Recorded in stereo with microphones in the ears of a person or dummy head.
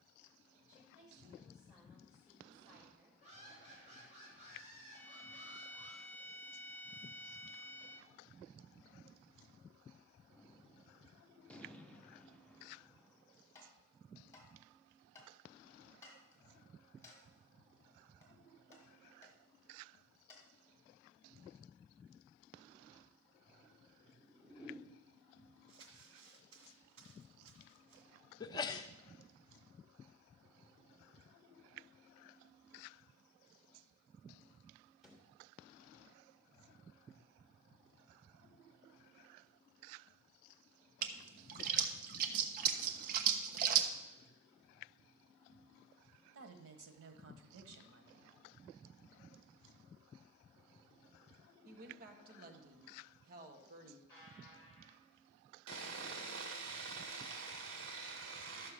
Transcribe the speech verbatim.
Txecklist mo sanang si designer. Of no contradiction, Michael. He went back to London. Hell burning.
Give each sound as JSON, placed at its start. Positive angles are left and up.
{"t": 0.7, "sound": "a woman speaking", "side_deg": -5, "distance_m": 6.5}
{"t": 3.2, "sound": "laughter", "side_deg": -10, "distance_m": 7.0}
{"t": 4.9, "sound": "a violin", "side_deg": 10, "distance_m": 0.7}
{"t": 10.3, "sound": "a gunshot", "side_deg": 10, "distance_m": 1.0}
{"t": 13.6, "sound": "tapping", "side_deg": 15, "distance_m": 2.5}
{"t": 24.2, "sound": "a whoosh", "side_deg": -10, "distance_m": 2.0}
{"t": 25.7, "sound": "crumpling", "side_deg": -75, "distance_m": 1.9}
{"t": 28.4, "sound": "a sneeze", "side_deg": 25, "distance_m": 0.6}
{"t": 35.0, "sound": "a thud", "side_deg": 0, "distance_m": 3.0}
{"t": 41.0, "sound": "a splash", "side_deg": -50, "distance_m": 1.1}
{"t": 46.3, "sound": "a woman speaking", "side_deg": -70, "distance_m": 1.4}
{"t": 51.6, "sound": "a woman speaking", "side_deg": -55, "distance_m": 1.6}
{"t": 54.1, "sound": "a buzzer", "side_deg": 10, "distance_m": 6.0}
{"t": 55.7, "sound": "sawing", "side_deg": -75, "distance_m": 1.8}